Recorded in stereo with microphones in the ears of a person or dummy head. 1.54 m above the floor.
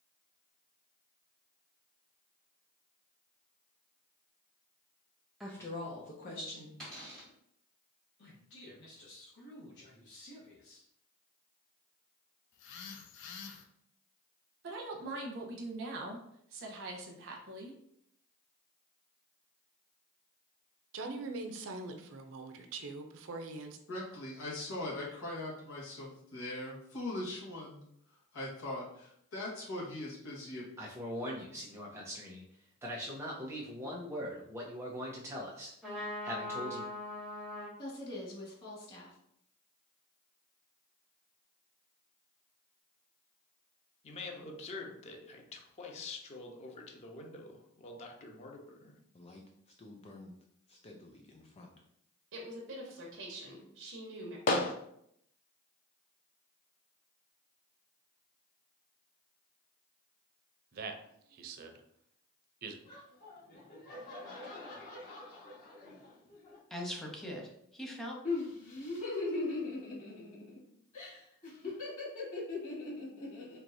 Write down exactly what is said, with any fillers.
After all, the question. My dear Mister Scrooge, are you serious? But I don't mind what we do now, said Hyacinth happily. Johnny remained silent for a moment or two before he answered. Directly I saw it, I cried out to myself, there, foolish one. I thought, that's what he is busy about. I forewarn you, Signor Pastrini, that I shall not believe one word of what you are going to tell us, having told you. Thus it is with Falstaff. You may have observed that I twice strolled over to the window while Doctor Mortimer... The light still burned steadily in front. It was a bit of flirtation. She knew Mary. That, he said, is... As for Kit, he felt...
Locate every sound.
5.4 s a woman speaking: centre (ahead or behind), 0.6 m; by 6.7 s 55° left (ahead or behind), 1.2 m
6.8 s a cupboard door: centre (ahead or behind), 2 m
8.2 s a man speaking: 70° left (ahead or behind), 1.3 m
12.5 s a phone buzzing: 60° left (ahead or behind), 0.6 m
14.6 s a woman speaking: 70° right (ahead or behind), 1.0 m
20.9 s a woman speaking: 75° right (ahead or behind), 0.6 m
23.9 s a man speaking: 70° left (ahead or behind), 1.6 m
30.8 s a man speaking: 15° right (ahead or behind), 0.9 m
35.8 s a trumpet: centre (ahead or behind), 1.3 m
37.8 s a woman speaking: 30° left (ahead or behind), 1.7 m
44.0 s a man speaking: 35° left (ahead or behind), 0.9 m
49.1 s a man speaking: 30° left (ahead or behind), 0.7 m
52.3 s a woman speaking: 70° right (ahead or behind), 1.1 m
54.5 s hammering: 40° left (ahead or behind), 0.6 m
60.7 s a man speaking: 50° right (ahead or behind), 0.6 m
62.8 s laughter: 50° left (ahead or behind), 1.2 m
66.7 s a woman speaking: 5° left (ahead or behind), 0.9 m
68.2 s laughter: 40° left (ahead or behind), 2 m